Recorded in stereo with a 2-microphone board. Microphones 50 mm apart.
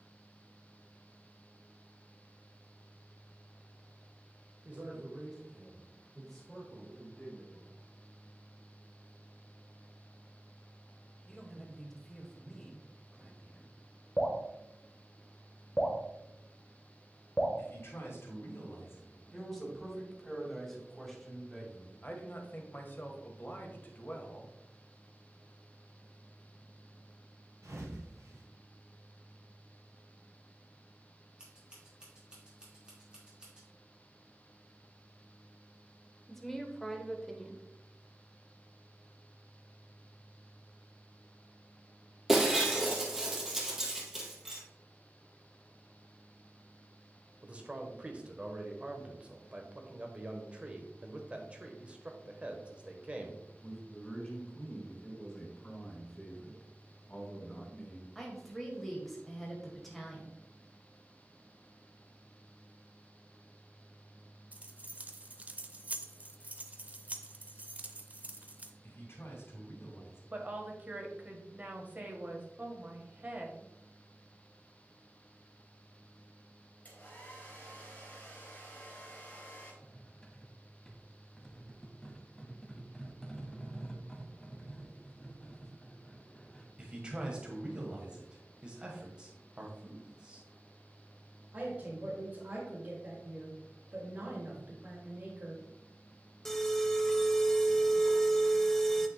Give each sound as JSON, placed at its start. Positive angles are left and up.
{"t": 4.7, "sound": "a man speaking", "side_deg": -30, "distance_m": 1.2}
{"t": 11.3, "sound": "a man speaking", "side_deg": 10, "distance_m": 1.8}
{"t": 14.2, "sound": "dripping", "side_deg": 25, "distance_m": 1.1}
{"t": 17.6, "sound": "a man speaking", "side_deg": 55, "distance_m": 3.5}
{"t": 19.3, "sound": "a man speaking", "side_deg": 5, "distance_m": 2.5}
{"t": 22.0, "sound": "a man speaking", "side_deg": 40, "distance_m": 1.3}
{"t": 27.6, "sound": "a thud", "side_deg": -80, "distance_m": 2.5}
{"t": 31.4, "sound": "scissors", "side_deg": -20, "distance_m": 3.5}
{"t": 36.3, "sound": "a woman speaking", "side_deg": 5, "distance_m": 1.0}
{"t": 42.3, "sound": "breaking glass", "side_deg": -5, "distance_m": 1.9}
{"t": 47.4, "sound": "a man speaking", "side_deg": -25, "distance_m": 1.1}
{"t": 53.6, "sound": "a man speaking", "side_deg": 30, "distance_m": 2.5}
{"t": 58.1, "sound": "a woman speaking", "side_deg": 0, "distance_m": 1.3}
{"t": 64.5, "sound": "keys jangling", "side_deg": -30, "distance_m": 0.6}
{"t": 68.8, "sound": "a man speaking", "side_deg": 55, "distance_m": 2.5}
{"t": 70.3, "sound": "a woman speaking", "side_deg": -30, "distance_m": 1.3}
{"t": 76.8, "sound": "a hair dryer", "side_deg": 35, "distance_m": 3.5}
{"t": 79.8, "sound": "cutlery clinking", "side_deg": 15, "distance_m": 1.1}
{"t": 86.8, "sound": "a man speaking", "side_deg": -20, "distance_m": 1.4}
{"t": 91.5, "sound": "a woman speaking", "side_deg": -35, "distance_m": 1.6}
{"t": 96.5, "sound": "an alarm", "side_deg": 5, "distance_m": 0.5}